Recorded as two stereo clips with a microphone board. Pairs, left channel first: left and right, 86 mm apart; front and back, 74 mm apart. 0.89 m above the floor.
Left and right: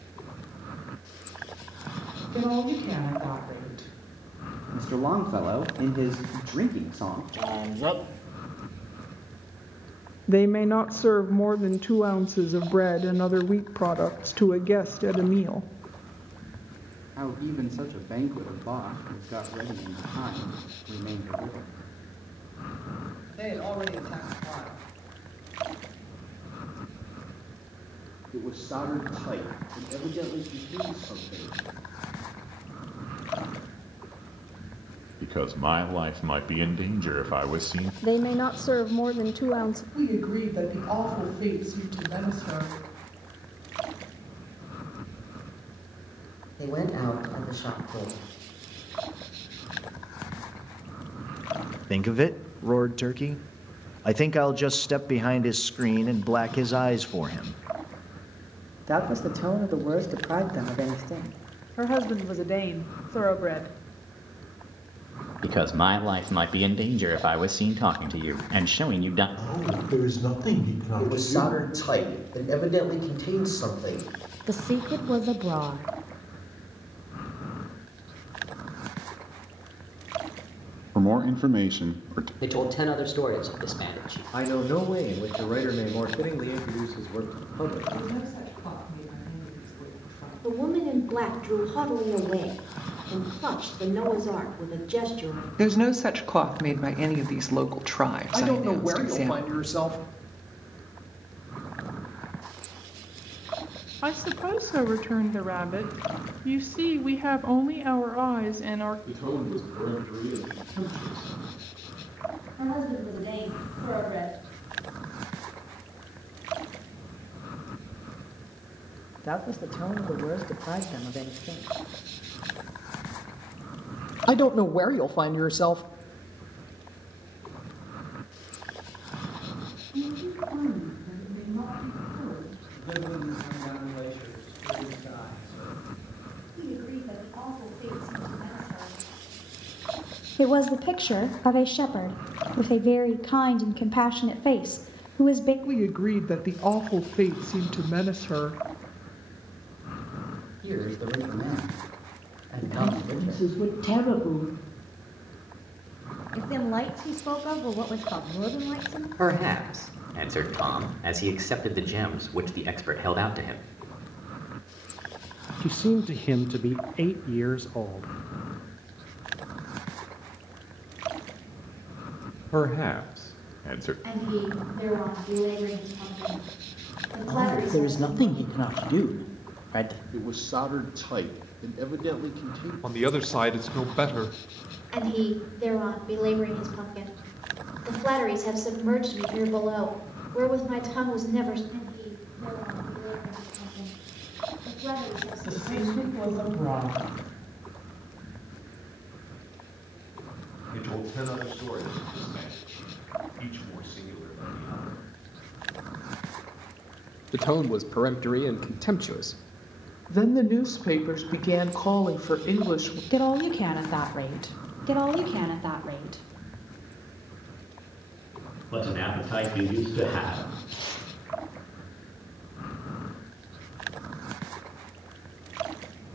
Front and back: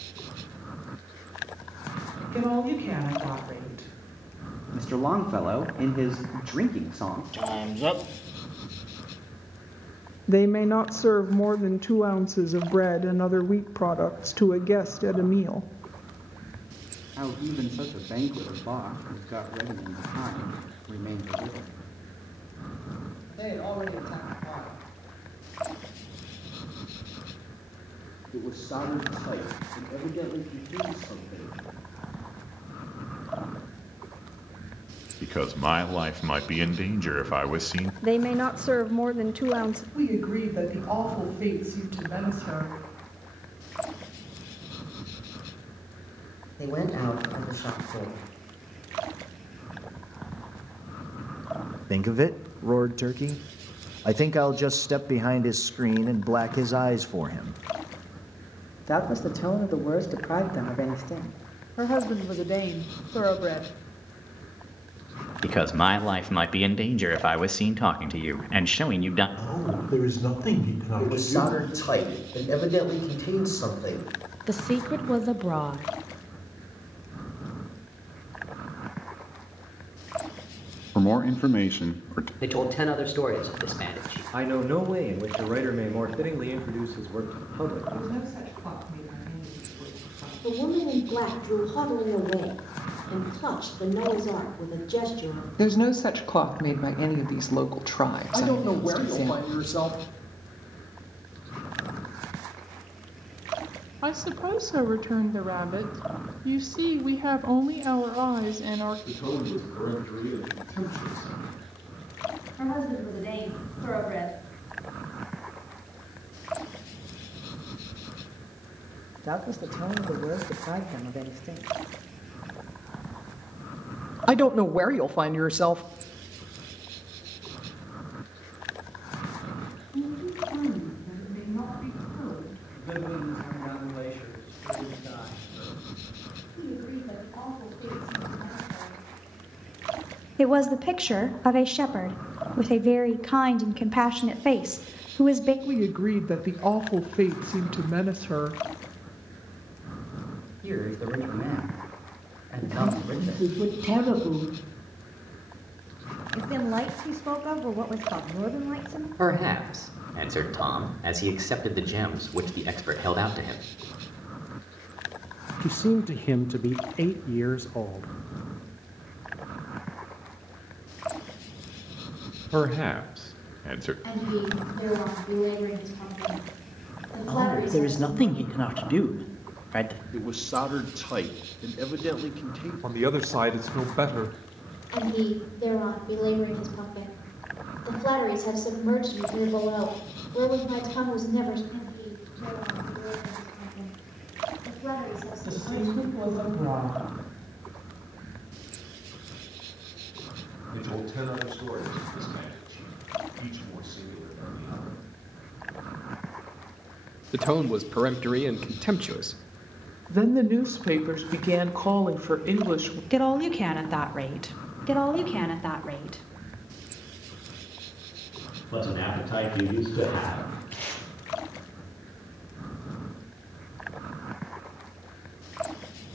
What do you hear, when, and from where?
2.3 s a woman speaking: 125° right, 4.5 m
4.7 s a man speaking: 105° right, 1.3 m
7.3 s a man speaking: 85° right, 0.9 m
10.3 s a woman speaking: 35° left, 0.5 m
17.2 s a man speaking: 135° right, 1.7 m
23.3 s a man speaking: 15° left, 4 m
28.3 s a man speaking: 15° right, 2 m
35.2 s a man speaking: 90° right, 0.8 m
38.0 s a woman speaking: 105° left, 0.6 m
39.9 s a woman speaking: 120° right, 6 m
46.6 s a man speaking: 50° left, 3.5 m
51.9 s a man speaking: 175° left, 0.5 m
58.9 s a man speaking: 40° right, 1.7 m
61.8 s a woman speaking: 35° left, 1.1 m
65.4 s a man speaking: 80° right, 0.9 m
69.4 s a man speaking: 50° left, 3 m
71.0 s a man speaking: 45° left, 3 m
74.5 s a woman speaking: 95° right, 0.9 m
81.0 s a man speaking: 60° right, 0.8 m
82.4 s a man speaking: 65° left, 2 m
84.3 s a man speaking: 125° left, 1.4 m
87.9 s a woman speaking: 110° left, 6.5 m
90.4 s a woman speaking: 15° right, 2.5 m
95.6 s a woman speaking: 10° right, 1.2 m
98.3 s a woman speaking: straight ahead, 2 m
104.0 s a woman speaking: 160° right, 1.0 m
109.1 s a man speaking: 50° right, 8.5 m
112.6 s a woman speaking: 70° right, 7 m
119.2 s a man speaking: 160° left, 1.5 m
124.3 s a woman speaking: 105° left, 0.7 m
129.9 s a woman speaking: 70° right, 8.5 m
132.7 s a man speaking: 60° left, 5.5 m
136.6 s a woman speaking: 40° right, 5.5 m
140.4 s a woman speaking: 100° left, 1.0 m
145.7 s a woman speaking: 145° left, 0.7 m
150.6 s a man speaking: 120° right, 3.5 m
152.6 s a man speaking: 115° left, 1.7 m
156.3 s a woman speaking: 135° left, 1.3 m
159.2 s a man speaking: 145° right, 1.8 m
165.6 s a man speaking: 30° left, 0.5 m
172.5 s a man speaking: 95° left, 0.7 m
174.0 s a woman speaking: 35° right, 8 m
177.3 s a man speaking: 70° left, 1.1 m
180.1 s a man speaking: 100° right, 1.5 m
182.8 s a man speaking: 165° left, 0.9 m
184.9 s a woman speaking: 5° right, 4 m
191.7 s a woman speaking: 50° right, 8.5 m
195.4 s a woman speaking: 170° right, 4 m
200.7 s a man speaking: 155° left, 4.5 m
207.3 s a man speaking: 105° left, 0.8 m
210.1 s a woman speaking: 130° left, 1.3 m
213.1 s a woman speaking: 85° left, 1.3 m
214.9 s a woman speaking: 75° right, 2.0 m
218.7 s a man speaking: 20° left, 6.5 m
220.7 s tape being pulled: 65° left, 6 m